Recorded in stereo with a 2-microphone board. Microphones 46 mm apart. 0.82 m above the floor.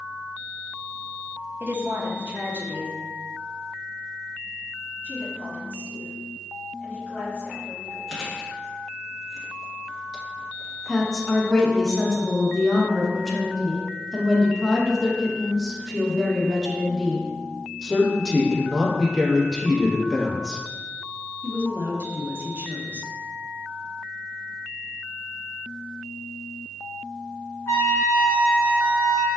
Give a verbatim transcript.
It is one of tragedy. She had called him Steve, and he glanced after a week or two. Cats are greatly sensible of the honor of maternity, and when deprived of their kittens, feel very wretched indeed. Certainty cannot be guaranteed in advance. He was allowed to do as he chose.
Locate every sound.
1.6 s a woman speaking: 45° right (ahead or behind), 0.7 m
5.0 s a woman speaking: 30° left (ahead or behind), 1.9 m
8.1 s chewing: 5° left (ahead or behind), 1.0 m
10.9 s a woman speaking: centre (ahead or behind), 0.6 m
17.8 s a man speaking: 10° right (ahead or behind), 0.7 m
21.4 s a woman speaking: 50° right (ahead or behind), 0.7 m
27.7 s a trumpet: 55° left (ahead or behind), 0.5 m